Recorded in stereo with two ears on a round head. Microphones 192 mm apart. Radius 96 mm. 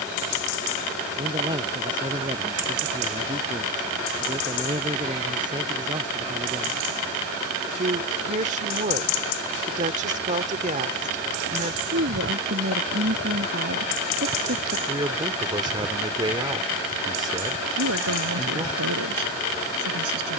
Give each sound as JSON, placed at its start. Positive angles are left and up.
{"t": 1.2, "sound": "a man speaking", "side_deg": -20}
{"t": 7.8, "sound": "a woman speaking", "side_deg": -35}
{"t": 11.8, "sound": "a woman speaking", "side_deg": -50}
{"t": 14.9, "sound": "a man speaking", "side_deg": -20}
{"t": 17.8, "sound": "a woman speaking", "side_deg": -80}